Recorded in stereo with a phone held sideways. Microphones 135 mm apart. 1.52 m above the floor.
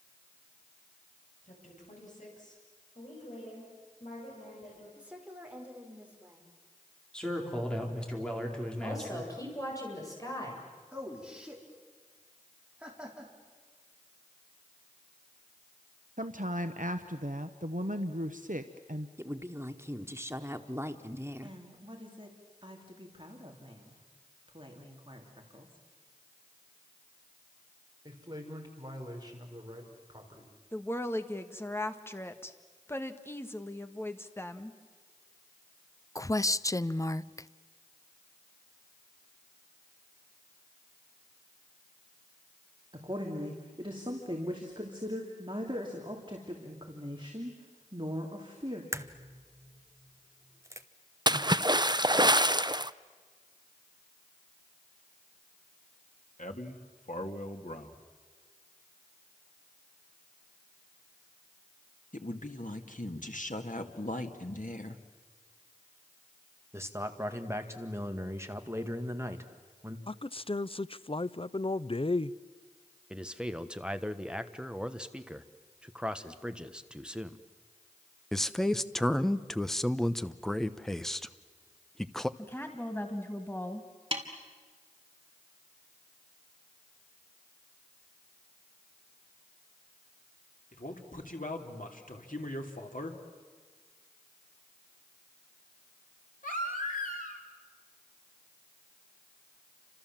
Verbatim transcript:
Chapter twenty-six. A week later, Margaret learned that the circular ended in this way. Sir called out Mister Weller to his master. Also, keep watching the sky. Holy shit. Sometime after that, the woman grew sick and... It would be like him to shut out light and air. And what is it I've to be proud of, ma'am? Politely inquired Freckles. A flagrant violation of the right of property. The whirligigs are after it, but it easily avoids them. Question mark. Accordingly, it is something which is considered neither as an object of inclination nor of fear. Abby Farwell Brown. It would be like him to shut out light and air. This thought brought him back to the millinery shop later in the night, when I could stand such fly-flapping all day. It is fatal to either the actor or the speaker to cross his bridges too soon. His face turned to a semblance of gray paste. He cl- The cat rolled up into a ball. It won't put you out much to humor your father.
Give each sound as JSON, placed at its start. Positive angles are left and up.
{"t": 1.4, "sound": "a woman speaking", "side_deg": 70, "distance_m": 10.0}
{"t": 3.0, "sound": "a woman speaking", "side_deg": 55, "distance_m": 8.5}
{"t": 5.0, "sound": "a woman speaking", "side_deg": -10, "distance_m": 5.0}
{"t": 7.1, "sound": "a man speaking", "side_deg": 5, "distance_m": 4.5}
{"t": 8.8, "sound": "a woman speaking", "side_deg": 25, "distance_m": 7.5}
{"t": 10.9, "sound": "a man speaking", "side_deg": -5, "distance_m": 4.5}
{"t": 16.2, "sound": "a woman speaking", "side_deg": -75, "distance_m": 1.0}
{"t": 19.2, "sound": "a woman speaking", "side_deg": -20, "distance_m": 1.1}
{"t": 21.4, "sound": "a woman speaking", "side_deg": -35, "distance_m": 3.5}
{"t": 28.1, "sound": "a man speaking", "side_deg": -30, "distance_m": 5.0}
{"t": 30.7, "sound": "a woman speaking", "side_deg": 15, "distance_m": 1.5}
{"t": 36.1, "sound": "a woman speaking", "side_deg": 25, "distance_m": 0.5}
{"t": 42.9, "sound": "a woman speaking", "side_deg": -35, "distance_m": 3.0}
{"t": 48.9, "sound": "a crack", "side_deg": -20, "distance_m": 1.0}
{"t": 51.3, "sound": "a splash", "side_deg": -30, "distance_m": 0.6}
{"t": 56.4, "sound": "a man speaking", "side_deg": 70, "distance_m": 2.0}
{"t": 62.1, "sound": "a woman speaking", "side_deg": 70, "distance_m": 1.9}
{"t": 66.7, "sound": "a man speaking", "side_deg": -20, "distance_m": 1.9}
{"t": 70.1, "sound": "a man speaking", "side_deg": 40, "distance_m": 0.5}
{"t": 73.1, "sound": "a man speaking", "side_deg": -5, "distance_m": 1.2}
{"t": 78.3, "sound": "a man speaking", "side_deg": 0, "distance_m": 0.9}
{"t": 82.4, "sound": "a woman speaking", "side_deg": 15, "distance_m": 1.9}
{"t": 84.1, "sound": "a snare drum", "side_deg": -40, "distance_m": 2.5}
{"t": 90.7, "sound": "a man speaking", "side_deg": 80, "distance_m": 3.0}
{"t": 96.4, "sound": "a baby crying", "side_deg": 80, "distance_m": 3.5}